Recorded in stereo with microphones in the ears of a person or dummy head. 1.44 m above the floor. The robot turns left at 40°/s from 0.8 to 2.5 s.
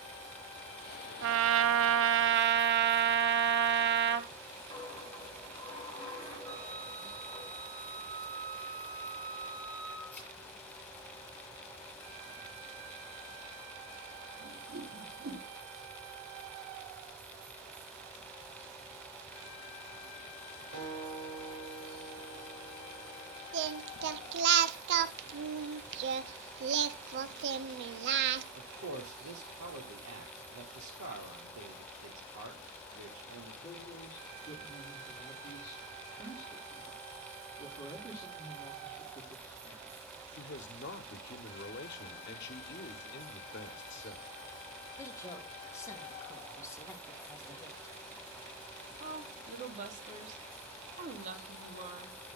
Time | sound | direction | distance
1.2 | a trumpet | 70° right | 0.5 m
4.7 | a dropped coin | 20° left (ahead or behind) | 3.5 m
6.5 | a flute | 10° left (ahead or behind) | 2.5 m
10.1 | a thud | 10° left (ahead or behind) | 7 m
14.4 | a whoosh | 50° right (ahead or behind) | 3 m
20.7 | a guitar | 60° right (ahead or behind) | 5.5 m
23.5 | singing | 60° right (ahead or behind) | 0.9 m
28.6 | a man speaking | 80° right | 4 m
33.6 | a man speaking | 15° left (ahead or behind) | 3.5 m
40.3 | a man speaking | 55° left (ahead or behind) | 1.1 m
45.0 | a woman speaking | 15° left (ahead or behind) | 1.9 m
49.0 | a woman speaking | 40° right (ahead or behind) | 2.5 m